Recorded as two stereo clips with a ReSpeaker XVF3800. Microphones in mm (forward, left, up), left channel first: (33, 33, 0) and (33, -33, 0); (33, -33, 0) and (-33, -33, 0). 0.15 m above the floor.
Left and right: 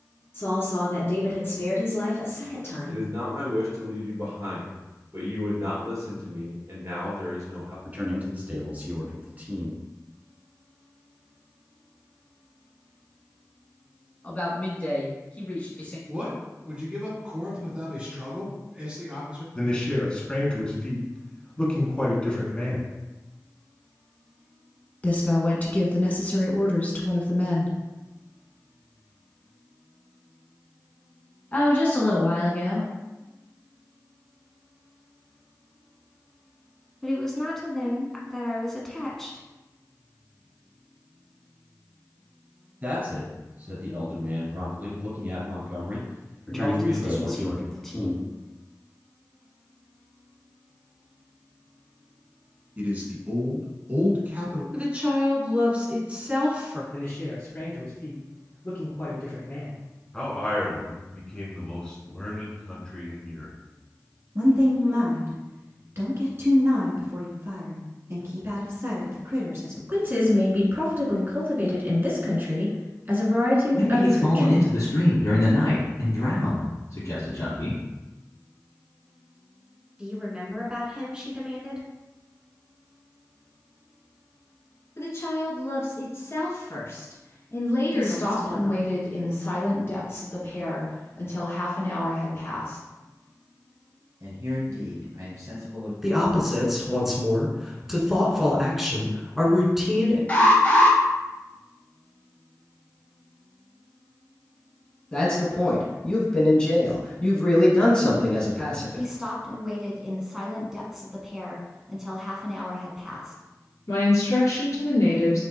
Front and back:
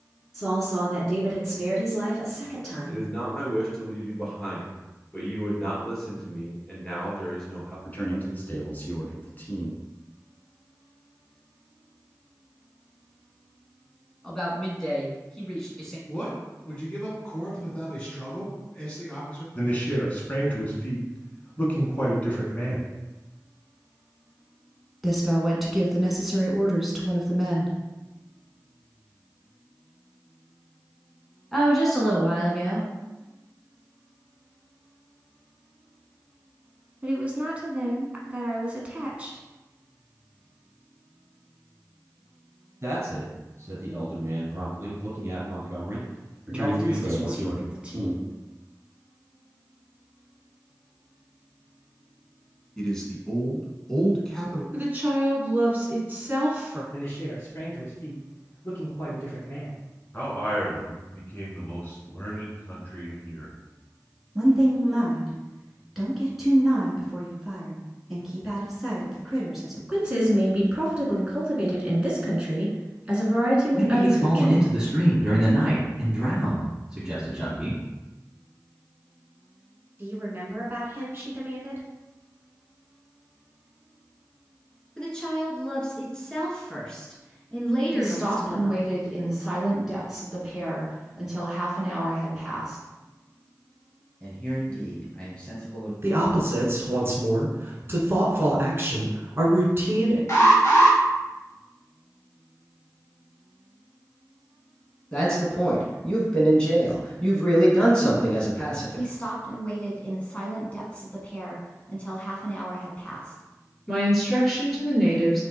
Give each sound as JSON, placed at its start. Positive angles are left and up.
{"t": 0.3, "sound": "a woman speaking", "azimuth_deg": 95, "distance_m": 1.8}
{"t": 2.9, "sound": "a man speaking", "azimuth_deg": -85, "distance_m": 2.5}
{"t": 7.8, "sound": "a man speaking", "azimuth_deg": -45, "distance_m": 1.2}
{"t": 14.2, "sound": "a man speaking", "azimuth_deg": 70, "distance_m": 1.7}
{"t": 16.1, "sound": "a man speaking", "azimuth_deg": -50, "distance_m": 1.8}
{"t": 19.6, "sound": "a man speaking", "azimuth_deg": 30, "distance_m": 1.4}
{"t": 25.0, "sound": "a woman speaking", "azimuth_deg": 90, "distance_m": 1.1}
{"t": 31.5, "sound": "a woman speaking", "azimuth_deg": 85, "distance_m": 1.2}
{"t": 37.0, "sound": "a woman speaking", "azimuth_deg": 165, "distance_m": 1.1}
{"t": 42.8, "sound": "a man speaking", "azimuth_deg": -140, "distance_m": 1.9}
{"t": 46.5, "sound": "a man speaking", "azimuth_deg": 165, "distance_m": 1.2}
{"t": 52.8, "sound": "a man speaking", "azimuth_deg": -75, "distance_m": 1.1}
{"t": 54.7, "sound": "a woman speaking", "azimuth_deg": -140, "distance_m": 1.4}
{"t": 56.9, "sound": "a man speaking", "azimuth_deg": 45, "distance_m": 1.8}
{"t": 60.1, "sound": "a man speaking", "azimuth_deg": 20, "distance_m": 1.9}
{"t": 64.3, "sound": "a woman speaking", "azimuth_deg": -95, "distance_m": 2.0}
{"t": 69.9, "sound": "a woman speaking", "azimuth_deg": -120, "distance_m": 1.5}
{"t": 73.7, "sound": "a man speaking", "azimuth_deg": 105, "distance_m": 2.5}
{"t": 80.0, "sound": "a woman speaking", "azimuth_deg": -155, "distance_m": 1.5}
{"t": 85.0, "sound": "a woman speaking", "azimuth_deg": 75, "distance_m": 1.6}
{"t": 87.9, "sound": "a woman speaking", "azimuth_deg": 95, "distance_m": 2.0}
{"t": 94.2, "sound": "a man speaking", "azimuth_deg": -70, "distance_m": 2.0}
{"t": 96.0, "sound": "a man speaking", "azimuth_deg": -175, "distance_m": 1.3}
{"t": 100.3, "sound": "an alarm", "azimuth_deg": 30, "distance_m": 1.8}
{"t": 105.1, "sound": "a man speaking", "azimuth_deg": 50, "distance_m": 1.4}
{"t": 109.0, "sound": "a woman speaking", "azimuth_deg": -20, "distance_m": 1.2}
{"t": 113.9, "sound": "a woman speaking", "azimuth_deg": 85, "distance_m": 2.0}